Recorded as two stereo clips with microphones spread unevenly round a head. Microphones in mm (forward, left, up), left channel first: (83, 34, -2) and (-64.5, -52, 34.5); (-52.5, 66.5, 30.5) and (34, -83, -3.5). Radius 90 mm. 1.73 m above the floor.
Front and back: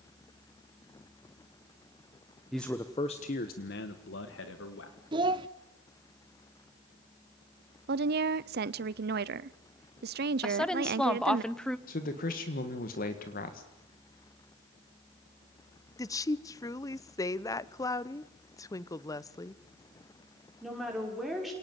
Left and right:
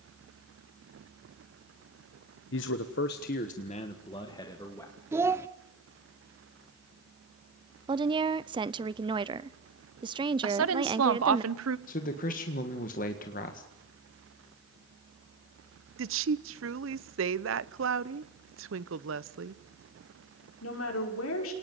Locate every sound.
2.5 s a man speaking: 125° left, 1.2 m; by 5.0 s 45° left, 2.5 m
5.1 s a child speaking: 145° right, 0.5 m
7.9 s a woman speaking: 125° right, 0.7 m
10.4 s a woman speaking: 55° right, 1.1 m
11.9 s a man speaking: 75° left, 1.7 m
16.0 s a woman speaking: 45° right, 0.8 m
20.6 s a woman speaking: 120° left, 5.5 m